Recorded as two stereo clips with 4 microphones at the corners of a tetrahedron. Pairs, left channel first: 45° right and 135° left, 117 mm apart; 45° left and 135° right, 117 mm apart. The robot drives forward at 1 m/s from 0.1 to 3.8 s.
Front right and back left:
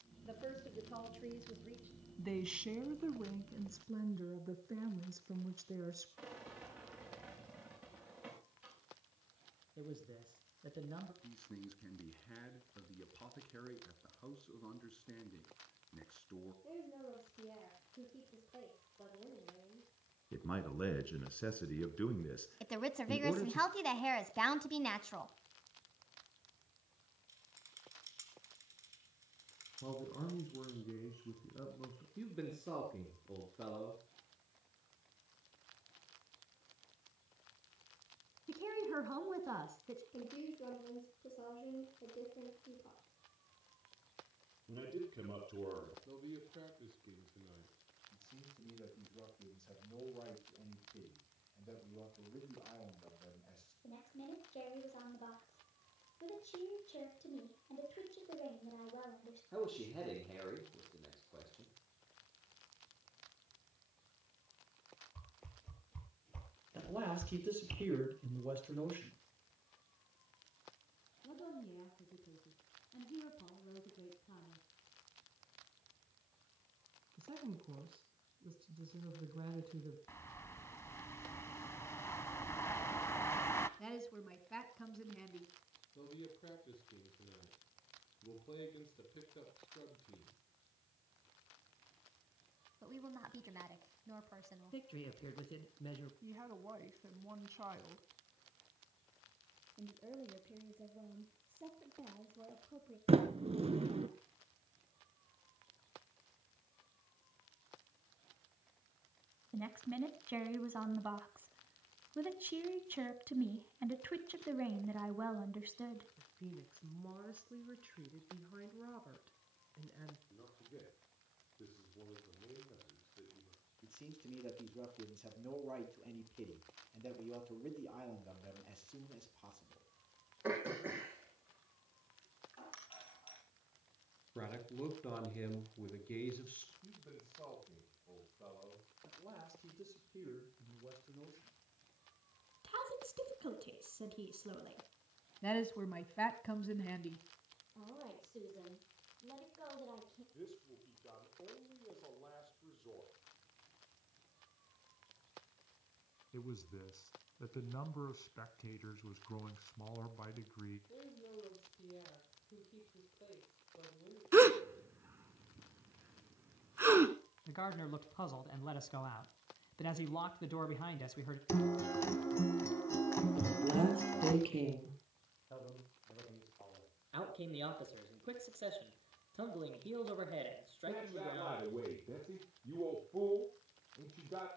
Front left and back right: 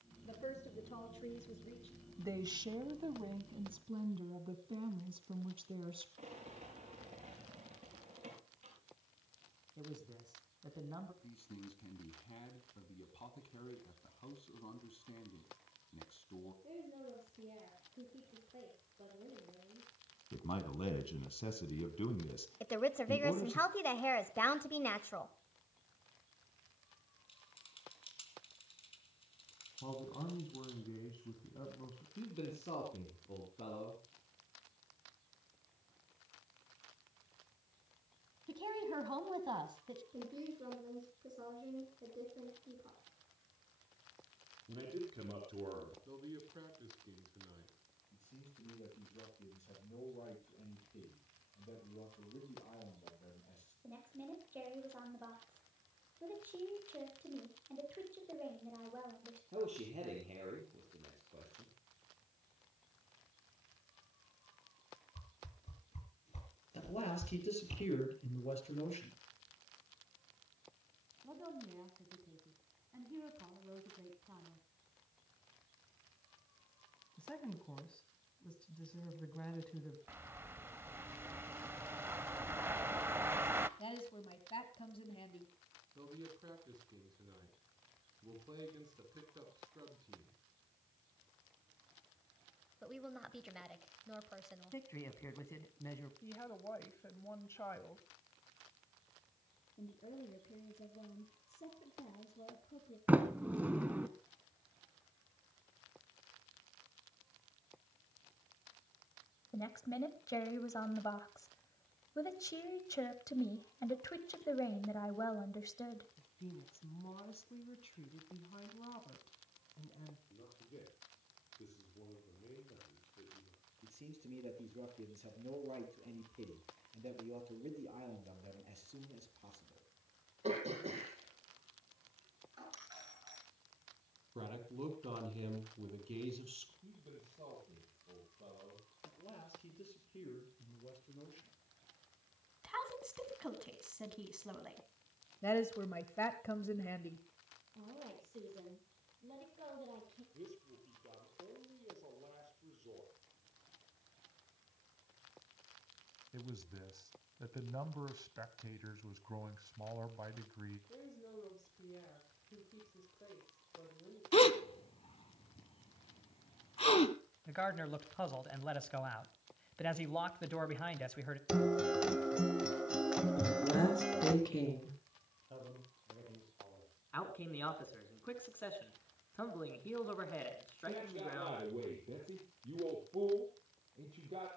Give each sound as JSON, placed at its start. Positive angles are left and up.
{"t": 0.2, "sound": "a woman speaking", "azimuth_deg": 45, "distance_m": 5.0}
{"t": 2.2, "sound": "a woman speaking", "azimuth_deg": -130, "distance_m": 1.1}
{"t": 6.2, "sound": "a rattle", "azimuth_deg": -145, "distance_m": 7.5}
{"t": 9.8, "sound": "a man speaking", "azimuth_deg": 175, "distance_m": 2.5}
{"t": 11.2, "sound": "a man speaking", "azimuth_deg": 40, "distance_m": 2.5}
{"t": 16.6, "sound": "a woman speaking", "azimuth_deg": -135, "distance_m": 5.0}
{"t": 20.3, "sound": "a man speaking", "azimuth_deg": 30, "distance_m": 1.8}
{"t": 22.6, "sound": "a woman speaking", "azimuth_deg": 25, "distance_m": 1.0}
{"t": 27.3, "sound": "typing on a keyboard", "azimuth_deg": 75, "distance_m": 3.0}
{"t": 29.8, "sound": "a man speaking", "azimuth_deg": 10, "distance_m": 2.5}
{"t": 32.2, "sound": "a man speaking", "azimuth_deg": 50, "distance_m": 3.5}
{"t": 38.5, "sound": "a woman speaking", "azimuth_deg": -170, "distance_m": 2.5}
{"t": 40.1, "sound": "a woman speaking", "azimuth_deg": -85, "distance_m": 4.5}
{"t": 44.7, "sound": "a man speaking", "azimuth_deg": 180, "distance_m": 5.0}
{"t": 46.0, "sound": "a man speaking", "azimuth_deg": 175, "distance_m": 3.5}
{"t": 48.1, "sound": "a man speaking", "azimuth_deg": 40, "distance_m": 9.0}
{"t": 53.8, "sound": "a woman speaking", "azimuth_deg": -60, "distance_m": 7.5}
{"t": 59.5, "sound": "a man speaking", "azimuth_deg": -135, "distance_m": 5.5}
{"t": 65.2, "sound": "a whoosh", "azimuth_deg": 35, "distance_m": 5.5}
{"t": 66.7, "sound": "a man speaking", "azimuth_deg": 60, "distance_m": 6.0}
{"t": 71.2, "sound": "a woman speaking", "azimuth_deg": -70, "distance_m": 2.5}
{"t": 77.2, "sound": "a woman speaking", "azimuth_deg": 125, "distance_m": 2.0}
{"t": 80.1, "sound": "a bird", "azimuth_deg": -85, "distance_m": 0.7}
{"t": 83.8, "sound": "a woman speaking", "azimuth_deg": 40, "distance_m": 2.5}
{"t": 86.0, "sound": "a man speaking", "azimuth_deg": -85, "distance_m": 3.5}
{"t": 92.8, "sound": "a woman speaking", "azimuth_deg": 140, "distance_m": 1.3}
{"t": 94.7, "sound": "a man speaking", "azimuth_deg": -20, "distance_m": 1.9}
{"t": 96.2, "sound": "a woman speaking", "azimuth_deg": 95, "distance_m": 1.4}
{"t": 99.8, "sound": "a woman speaking", "azimuth_deg": 60, "distance_m": 4.0}
{"t": 103.1, "sound": "a sliding door", "azimuth_deg": 150, "distance_m": 1.2}
{"t": 109.5, "sound": "a woman speaking", "azimuth_deg": 75, "distance_m": 1.6}
{"t": 116.2, "sound": "a woman speaking", "azimuth_deg": 60, "distance_m": 2.5}
{"t": 120.3, "sound": "a man speaking", "azimuth_deg": 30, "distance_m": 6.0}
{"t": 123.8, "sound": "a man speaking", "azimuth_deg": -140, "distance_m": 4.5}
{"t": 130.4, "sound": "throat clearing", "azimuth_deg": -150, "distance_m": 6.0}
{"t": 132.6, "sound": "a doorbell", "azimuth_deg": -80, "distance_m": 7.5}
{"t": 134.3, "sound": "a man speaking", "azimuth_deg": -120, "distance_m": 3.5}
{"t": 136.8, "sound": "a man speaking", "azimuth_deg": -140, "distance_m": 8.5}
{"t": 139.0, "sound": "a man speaking", "azimuth_deg": 75, "distance_m": 6.0}
{"t": 142.6, "sound": "a woman speaking", "azimuth_deg": 145, "distance_m": 2.0}
{"t": 145.4, "sound": "a woman speaking", "azimuth_deg": 15, "distance_m": 1.0}
{"t": 147.8, "sound": "a woman speaking", "azimuth_deg": -140, "distance_m": 6.0}
{"t": 150.3, "sound": "a man speaking", "azimuth_deg": -135, "distance_m": 5.5}
{"t": 156.3, "sound": "a man speaking", "azimuth_deg": -90, "distance_m": 1.3}
{"t": 160.9, "sound": "a woman speaking", "azimuth_deg": -15, "distance_m": 7.0}
{"t": 164.3, "sound": "a gasp", "azimuth_deg": 70, "distance_m": 0.8}
{"t": 167.5, "sound": "a man speaking", "azimuth_deg": -30, "distance_m": 1.2}
{"t": 171.5, "sound": "a guitar", "azimuth_deg": -60, "distance_m": 1.1}
{"t": 173.4, "sound": "a woman speaking", "azimuth_deg": 100, "distance_m": 4.5}
{"t": 175.5, "sound": "a man speaking", "azimuth_deg": -100, "distance_m": 8.5}
{"t": 177.1, "sound": "a man speaking", "azimuth_deg": 115, "distance_m": 3.0}
{"t": 180.9, "sound": "a man speaking", "azimuth_deg": -160, "distance_m": 4.5}